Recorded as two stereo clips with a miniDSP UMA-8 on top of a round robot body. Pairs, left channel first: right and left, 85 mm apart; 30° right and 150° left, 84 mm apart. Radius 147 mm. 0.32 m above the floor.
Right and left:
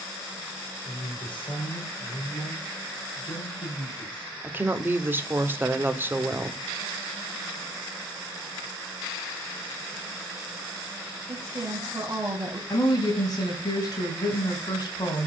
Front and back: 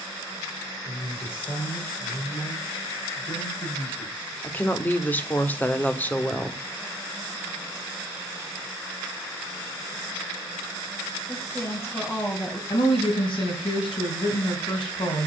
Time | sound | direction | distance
0.8 | a man speaking | 60° right | 7 m
4.4 | a woman speaking | 35° left | 1.7 m
11.3 | a woman speaking | 35° left | 4 m
12.7 | a woman speaking | 45° right | 5 m